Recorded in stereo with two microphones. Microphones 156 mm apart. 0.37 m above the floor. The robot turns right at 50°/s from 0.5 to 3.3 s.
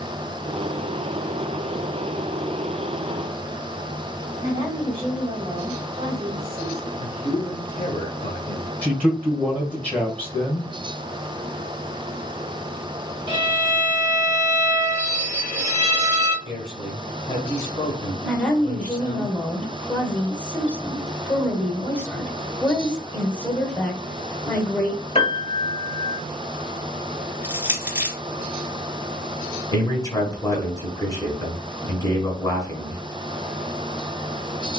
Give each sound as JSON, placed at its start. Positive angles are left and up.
{"t": 4.4, "sound": "a woman speaking", "side_deg": -35, "distance_m": 2.0}
{"t": 7.0, "sound": "a man speaking", "side_deg": 35, "distance_m": 1.2}
{"t": 8.8, "sound": "a man speaking", "side_deg": 10, "distance_m": 1.8}
{"t": 13.3, "sound": "a violin", "side_deg": -35, "distance_m": 1.6}
{"t": 16.4, "sound": "a man speaking", "side_deg": 35, "distance_m": 1.3}
{"t": 18.2, "sound": "a woman speaking", "side_deg": 10, "distance_m": 1.3}
{"t": 25.1, "sound": "a piano", "side_deg": 40, "distance_m": 0.8}
{"t": 27.4, "sound": "crushing", "side_deg": -10, "distance_m": 1.7}
{"t": 29.7, "sound": "a man speaking", "side_deg": 25, "distance_m": 1.5}